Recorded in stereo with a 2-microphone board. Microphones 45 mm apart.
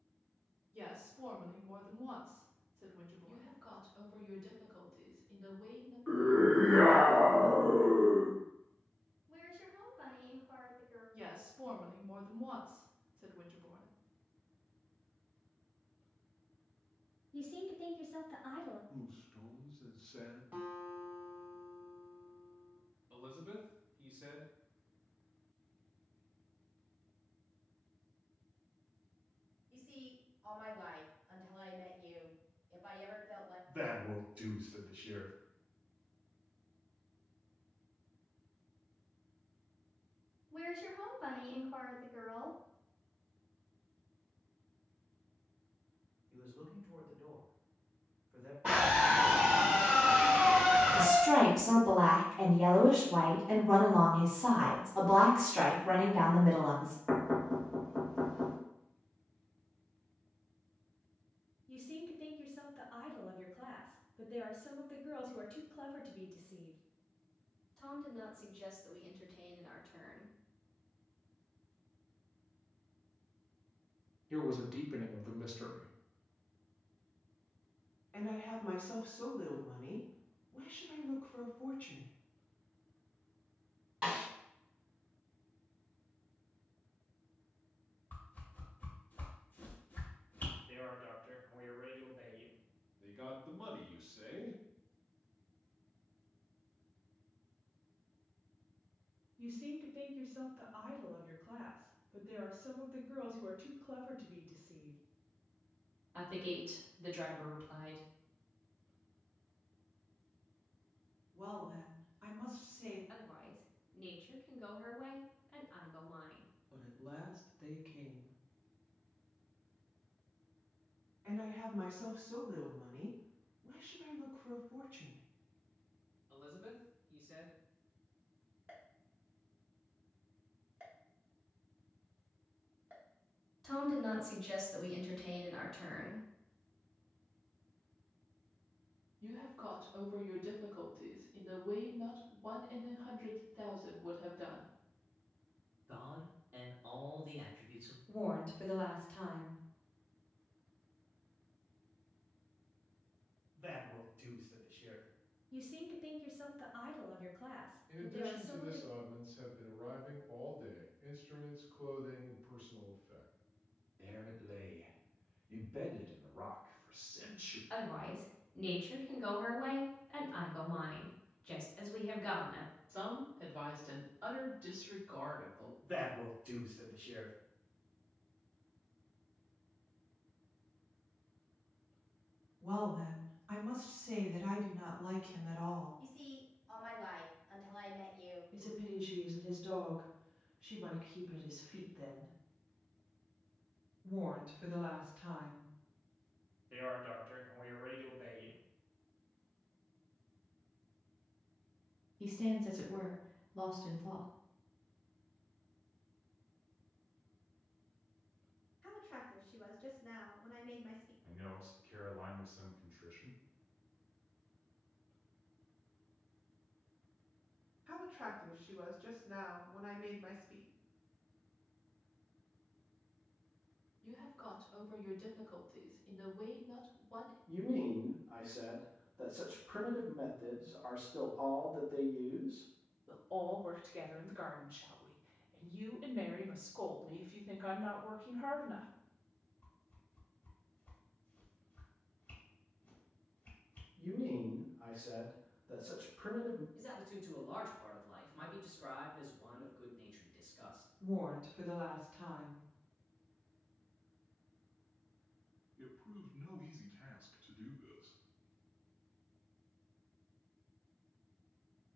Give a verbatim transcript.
"Yes, formerly more than once," said You Winterbourne. have got over your difficulties in the weighing of "Where's your home, Bunny?" inquired the girl. "Yes, formerly more than once," said Winterbourne. "You seem to think yourself the idol of Whose stones and sand?" Elizabeth, he said. You see, all my life, until I met you, if I ever felt like... That won't do, said the sheriff. "Where's your home, Bunny?" inquired the girl. He was looking toward the door, for there... The stripes are black and yellowish white and run along his sides, a black stripe running down the middle of his... You seem to think yourself the idol of your class, but there are some of the girls who are too clever to be deceived." Tom did not suggest that we entertain in our turn. Here was a deepening of the mystery. "And I have myself so little money, why should I look for a fortune?" "There are, Doctor, and we are ready to obey you." "They got the money, you say?" "You seem to think yourself the idol of your class, but there are some of the girls who are too clever to be deceived." "At the gate," the driver replied. "Well then, I must say..." Otherwise, nature can go her way, and I go mine. But at last they came. "And I have myself so little money, why should I look for a fortune?" "Elizabeth," he said. Tom did not suggest that we entertain in our turn. You have got over your difficulties in a way not one in a hundred thousand would have done. God and all the attributes of... Warned for the last time. That won't do, said the sheriff. You seem to think yourself the idol of your class. In addition to this, oddments have been arriving all day. Instruments, clothing, personal effect. There it lay, embedded in the rock for centuries. Otherwise, nature can go her way, and I go mine, just as we have gone up. Some advised an utter disregard of the... That won't do, said the sheriff. "Well then, I must say that I do not like him at all." You see, all my life, until I met you... It's a pity she isn't his dog. She might keep at his feet then. Warned for the last time. There are, Doctor, and we are ready to obey you. He stands, as it were, lost in thought. How attractive she was just now, when I made my speech. I know, said Caroline with some contrition. How attractive she was just now, when I made my speech. You have got over your difficulties in a way not one... You mean, I said, that such primitive methods are still all that they use? We'll all work together in the garden, shall we? And you and Mary must scold me if you think I'm not working hard enough. You mean, I said, that such primitive... His attitude to a large part of life might be described as one of good-natured disgust. Warned for the last time. It proved no easy task to do this.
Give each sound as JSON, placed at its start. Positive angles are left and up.
{"t": 0.7, "sound": "a woman speaking", "side_deg": -60, "distance_m": 1.4}
{"t": 3.3, "sound": "a woman speaking", "side_deg": 0, "distance_m": 1.3}
{"t": 6.1, "sound": "a scream", "side_deg": 5, "distance_m": 1.3}
{"t": 9.3, "sound": "a woman speaking", "side_deg": -20, "distance_m": 1.1}
{"t": 11.1, "sound": "a woman speaking", "side_deg": -30, "distance_m": 0.6}
{"t": 17.3, "sound": "a woman speaking", "side_deg": 15, "distance_m": 1.0}
{"t": 18.9, "sound": "a man speaking", "side_deg": 10, "distance_m": 0.5}
{"t": 20.5, "sound": "a guitar", "side_deg": -40, "distance_m": 0.6}
{"t": 23.1, "sound": "a man speaking", "side_deg": -35, "distance_m": 0.7}
{"t": 29.7, "sound": "a woman speaking", "side_deg": -40, "distance_m": 1.6}
{"t": 33.7, "sound": "a man speaking", "side_deg": -35, "distance_m": 0.9}
{"t": 40.5, "sound": "a woman speaking", "side_deg": -10, "distance_m": 1.0}
{"t": 46.3, "sound": "a man speaking", "side_deg": -45, "distance_m": 1.4}
{"t": 48.6, "sound": "a scream", "side_deg": -45, "distance_m": 1.6}
{"t": 51.0, "sound": "a woman speaking", "side_deg": -10, "distance_m": 0.9}
{"t": 57.1, "sound": "knocking", "side_deg": 5, "distance_m": 0.9}
{"t": 61.7, "sound": "a woman speaking", "side_deg": 15, "distance_m": 0.6}
{"t": 67.8, "sound": "a woman speaking", "side_deg": 10, "distance_m": 1.1}
{"t": 74.3, "sound": "a man speaking", "side_deg": -5, "distance_m": 0.6}
{"t": 78.1, "sound": "a woman speaking", "side_deg": 40, "distance_m": 0.7}
{"t": 84.0, "sound": "a snare drum", "side_deg": -25, "distance_m": 1.2}
{"t": 88.1, "sound": "a whoosh", "side_deg": 40, "distance_m": 0.5}
{"t": 90.7, "sound": "a man speaking", "side_deg": -35, "distance_m": 1.4}
{"t": 93.0, "sound": "a man speaking", "side_deg": -10, "distance_m": 0.6}
{"t": 99.4, "sound": "a woman speaking", "side_deg": -45, "distance_m": 0.9}
{"t": 106.1, "sound": "a woman speaking", "side_deg": -60, "distance_m": 1.5}
{"t": 111.3, "sound": "a woman speaking", "side_deg": -50, "distance_m": 1.5}
{"t": 113.1, "sound": "a woman speaking", "side_deg": 20, "distance_m": 0.5}
{"t": 116.7, "sound": "a woman speaking", "side_deg": -20, "distance_m": 0.7}
{"t": 121.2, "sound": "a woman speaking", "side_deg": -60, "distance_m": 1.5}
{"t": 126.3, "sound": "a man speaking", "side_deg": -50, "distance_m": 1.8}
{"t": 128.7, "sound": "a pop", "side_deg": -45, "distance_m": 0.6}
{"t": 133.6, "sound": "a woman speaking", "side_deg": 0, "distance_m": 1.3}
{"t": 139.2, "sound": "a woman speaking", "side_deg": -60, "distance_m": 1.1}
{"t": 145.9, "sound": "a man speaking", "side_deg": -55, "distance_m": 1.2}
{"t": 148.1, "sound": "a woman speaking", "side_deg": 30, "distance_m": 0.7}
{"t": 153.6, "sound": "a man speaking", "side_deg": -55, "distance_m": 1.4}
{"t": 155.5, "sound": "a woman speaking", "side_deg": -15, "distance_m": 0.6}
{"t": 157.9, "sound": "a man speaking", "side_deg": -45, "distance_m": 1.5}
{"t": 164.0, "sound": "a man speaking", "side_deg": -55, "distance_m": 1.1}
{"t": 167.7, "sound": "a woman speaking", "side_deg": 25, "distance_m": 0.9}
{"t": 172.9, "sound": "a woman speaking", "side_deg": -55, "distance_m": 1.4}
{"t": 175.8, "sound": "a man speaking", "side_deg": -35, "distance_m": 1.3}
{"t": 182.6, "sound": "a woman speaking", "side_deg": -55, "distance_m": 1.8}
{"t": 186.0, "sound": "a woman speaking", "side_deg": 5, "distance_m": 1.1}
{"t": 188.5, "sound": "a woman speaking", "side_deg": -20, "distance_m": 1.1}
{"t": 194.0, "sound": "a woman speaking", "side_deg": -35, "distance_m": 1.4}
{"t": 196.7, "sound": "a man speaking", "side_deg": -35, "distance_m": 1.0}
{"t": 202.2, "sound": "a woman speaking", "side_deg": 0, "distance_m": 0.6}
{"t": 208.8, "sound": "a woman speaking", "side_deg": 20, "distance_m": 0.7}
{"t": 211.2, "sound": "a man speaking", "side_deg": -55, "distance_m": 1.4}
{"t": 217.9, "sound": "a woman speaking", "side_deg": -25, "distance_m": 0.8}
{"t": 224.0, "sound": "a woman speaking", "side_deg": 20, "distance_m": 0.8}
{"t": 227.5, "sound": "a man speaking", "side_deg": -50, "distance_m": 1.1}
{"t": 233.1, "sound": "a woman speaking", "side_deg": -45, "distance_m": 1.4}
{"t": 239.6, "sound": "a whoosh", "side_deg": 40, "distance_m": 0.6}
{"t": 244.0, "sound": "a man speaking", "side_deg": -30, "distance_m": 1.2}
{"t": 246.8, "sound": "a man speaking", "side_deg": 15, "distance_m": 0.8}
{"t": 251.0, "sound": "a woman speaking", "side_deg": -40, "distance_m": 1.7}
{"t": 255.8, "sound": "a man speaking", "side_deg": -35, "distance_m": 1.8}